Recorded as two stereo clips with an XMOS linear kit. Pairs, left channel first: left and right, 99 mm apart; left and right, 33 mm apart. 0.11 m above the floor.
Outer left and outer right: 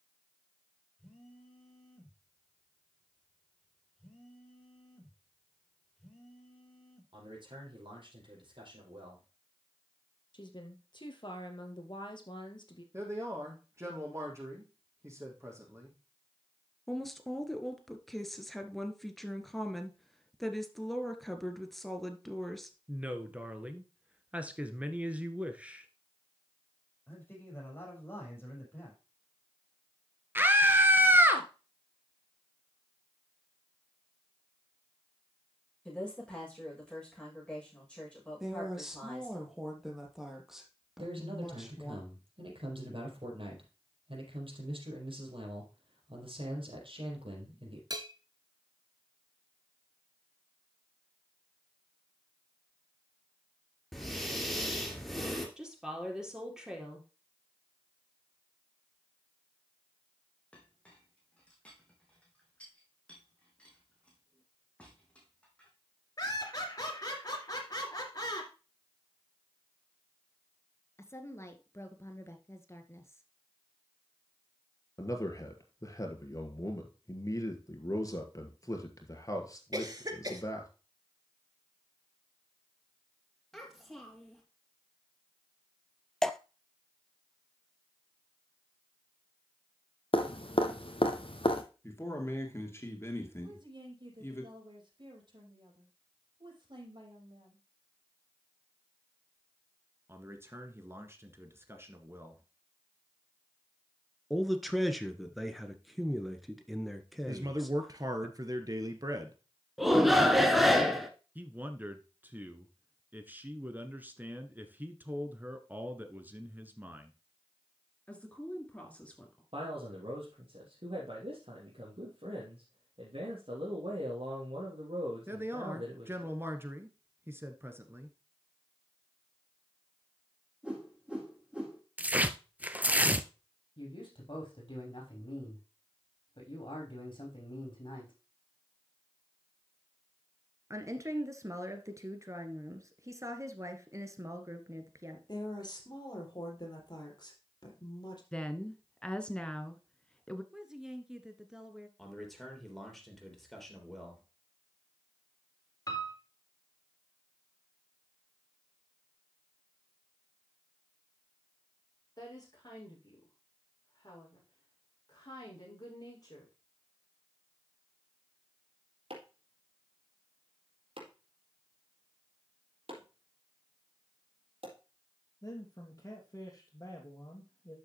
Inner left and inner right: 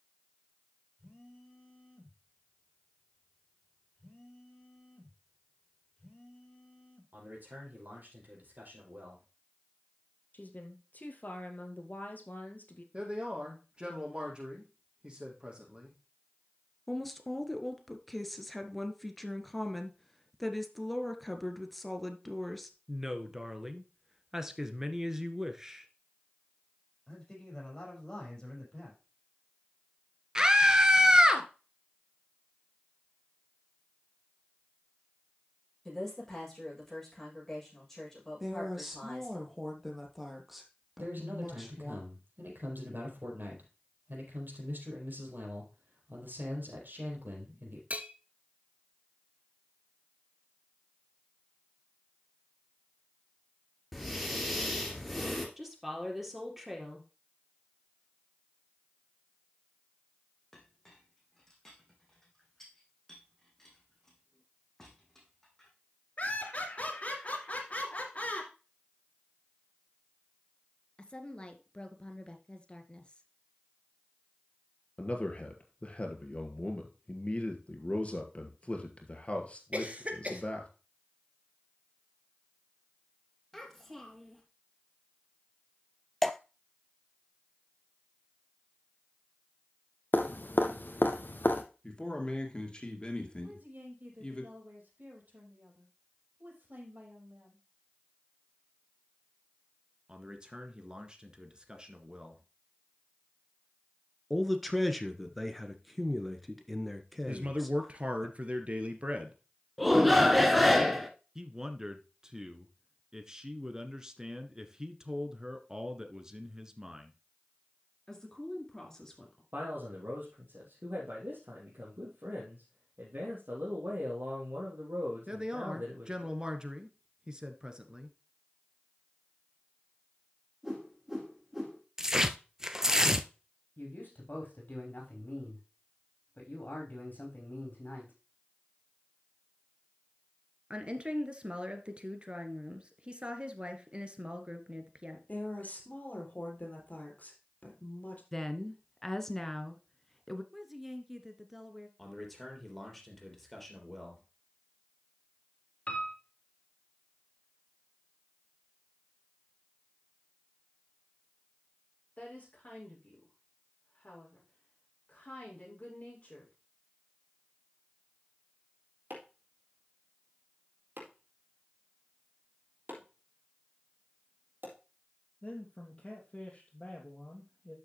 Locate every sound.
1.0 s a phone buzzing: 5° left (ahead or behind), 8 m
7.1 s a man speaking: 55° right (ahead or behind), 4.5 m
10.3 s a woman speaking: 50° left (ahead or behind), 2 m
12.9 s a man speaking: 30° right (ahead or behind), 4.5 m
16.9 s a woman speaking: centre (ahead or behind), 1.5 m
22.9 s a woman speaking: 15° right (ahead or behind), 1.4 m
27.1 s a man speaking: 20° left (ahead or behind), 6 m
30.4 s a scream: 20° right (ahead or behind), 1.6 m
35.9 s a woman speaking: 10° left (ahead or behind), 7 m
38.4 s a woman speaking: 5° right (ahead or behind), 3 m
41.0 s a man speaking: 65° right (ahead or behind), 4.5 m
47.9 s a bell: 45° right (ahead or behind), 1.1 m
53.9 s breathing: centre (ahead or behind), 2.5 m
55.6 s a woman speaking: 5° right (ahead or behind), 3 m
60.5 s a clink: 10° left (ahead or behind), 3.5 m
66.2 s laughter: 40° left (ahead or behind), 2 m
71.0 s a woman speaking: 25° left (ahead or behind), 1.6 m
75.0 s a man speaking: 35° left (ahead or behind), 2 m
79.7 s a cough: 40° right (ahead or behind), 2 m
83.5 s a child speaking: 5° left (ahead or behind), 3 m
86.2 s dripping: 5° left (ahead or behind), 0.6 m
90.1 s dripping: 65° left (ahead or behind), 1.3 m
91.8 s a man speaking: 25° left (ahead or behind), 2.5 m
93.4 s a woman speaking: 50° right (ahead or behind), 5 m
100.1 s a man speaking: 25° right (ahead or behind), 1.6 m
104.3 s a man speaking: centre (ahead or behind), 1.4 m
107.3 s a man speaking: 40° right (ahead or behind), 1.5 m
109.8 s a shout: centre (ahead or behind), 1.0 m
111.3 s a man speaking: 20° right (ahead or behind), 1.1 m
118.1 s a woman speaking: 15° left (ahead or behind), 2.0 m
119.5 s a man speaking: 70° right (ahead or behind), 3 m
125.3 s a man speaking: 25° right (ahead or behind), 1.3 m
130.6 s a whoosh: 10° right (ahead or behind), 4 m
132.0 s tearing paper: 15° right (ahead or behind), 0.7 m
133.8 s a man speaking: 55° left (ahead or behind), 6 m
140.7 s a woman speaking: 30° right (ahead or behind), 1.5 m
145.3 s a woman speaking: 45° left (ahead or behind), 3.5 m
148.3 s a woman speaking: 10° left (ahead or behind), 1.1 m
150.5 s a woman speaking: 5° right (ahead or behind), 1.3 m
152.0 s a man speaking: 5° left (ahead or behind), 3 m
155.9 s a piano: 40° left (ahead or behind), 2 m
162.2 s a woman speaking: 40° left (ahead or behind), 6 m
169.1 s chopping: 70° right (ahead or behind), 4 m
175.4 s a man speaking: 30° left (ahead or behind), 2.5 m